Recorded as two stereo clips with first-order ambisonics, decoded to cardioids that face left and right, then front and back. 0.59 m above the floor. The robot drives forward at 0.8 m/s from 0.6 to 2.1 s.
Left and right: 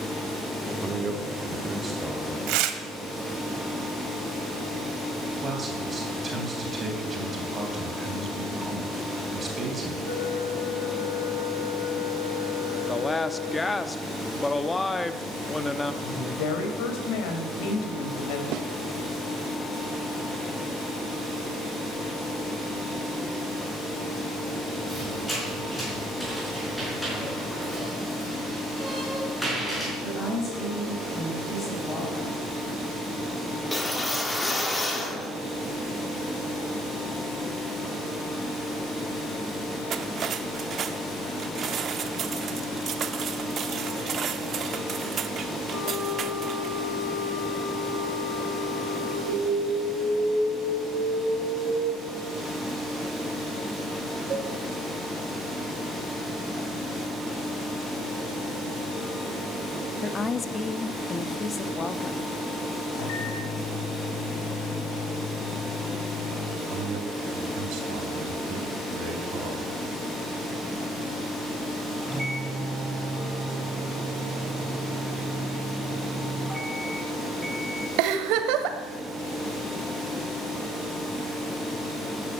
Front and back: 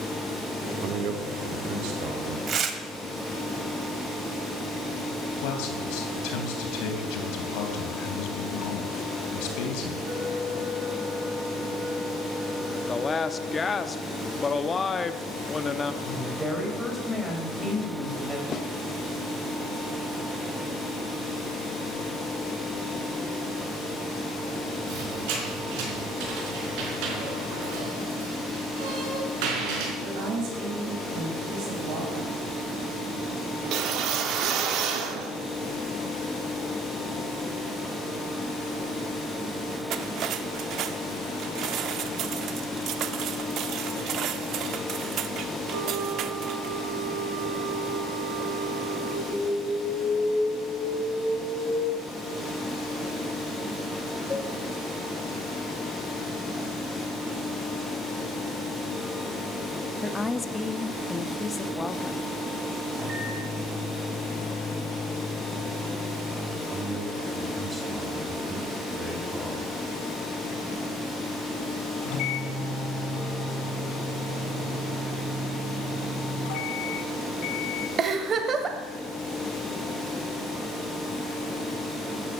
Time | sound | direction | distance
0.8 | a man speaking | 165° right | 1.5 m
2.5 | tearing paper | 120° right | 1.5 m
5.4 | a man speaking | 15° right | 3 m
10.0 | a flute | 110° left | 4 m
12.7 | a woman speaking | 35° left | 0.6 m
16.0 | a woman speaking | 95° left | 3.5 m
18.5 | a snare drum | 60° right | 1.2 m
24.9 | a squeak | straight behind | 5 m
30.0 | a woman speaking | 155° left | 4.5 m
33.6 | a whoosh | 170° left | 1.6 m
39.9 | cutlery clinking | 145° right | 0.6 m
45.7 | a flute | 150° left | 5 m
49.3 | an alarm | 95° right | 4 m
54.3 | a cowbell | 60° right | 1.5 m
60.0 | a woman speaking | 60° left | 0.6 m
62.9 | a microwave | 115° left | 3 m
66.7 | a man speaking | 100° right | 3.5 m
72.0 | a microwave | straight ahead | 4.5 m
78.0 | a giggle | 120° right | 1.3 m